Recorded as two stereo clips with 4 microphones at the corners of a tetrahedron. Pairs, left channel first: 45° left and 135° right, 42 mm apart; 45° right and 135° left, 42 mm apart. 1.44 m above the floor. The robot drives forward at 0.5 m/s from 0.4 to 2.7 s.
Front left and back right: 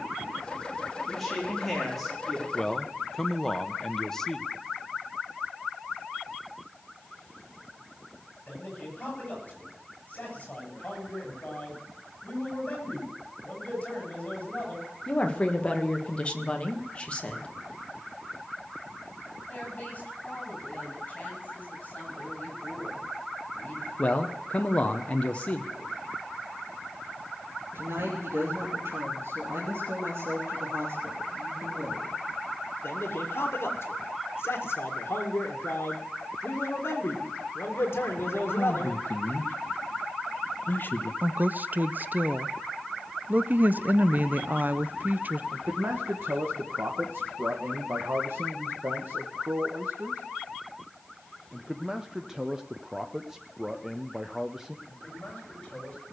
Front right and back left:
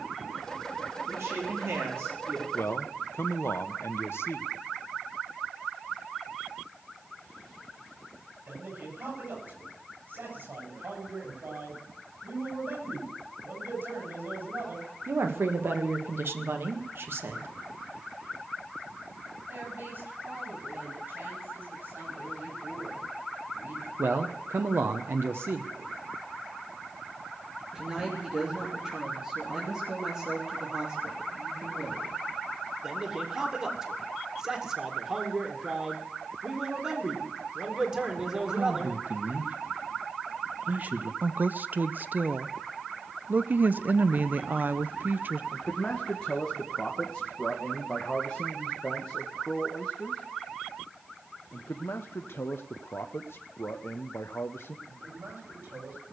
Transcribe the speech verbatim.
Shaking hands. Well, come along and you'll see. And Nicky and Papa got to it. Satisfied with hunger and pride, we will remember you. One good turn is over another. You are free to better your condition, Bunny, she said. They're based probably on the chances of some early war. Well, come along and you'll see. Tonight he does not return, so I must go myself to the hospital. You can wait. Then Nicky and Papa got to it. Satisfied with hunger and pride, we will remember you. One good turn goes over another. I should. Uncle stood still, looking his enemy in the eye with Petrus. Could Master tell us the profits brought in by harvesting these banks of pearl oysters? And could Master tell us the profits brought in by harvesting? Could Master tell us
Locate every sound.
1.1 s a man speaking: 130° left, 3.5 m; by 2.4 s 135° left, 4 m
2.5 s a man speaking: 30° right, 1.1 m
8.5 s a man speaking: 105° left, 7.5 m
15.1 s a woman speaking: 110° left, 1.6 m
19.5 s a woman speaking: 105° left, 8 m
24.0 s a man speaking: 110° left, 0.9 m
27.8 s a woman speaking: 145° right, 3 m
32.8 s a man speaking: 75° left, 2 m
38.5 s a man speaking: 85° left, 1.4 m
41.2 s a woman speaking: straight behind, 0.7 m
45.5 s a man speaking: 115° right, 1.6 m
51.5 s a man speaking: 55° right, 0.7 m
54.9 s a man speaking: 115° left, 6 m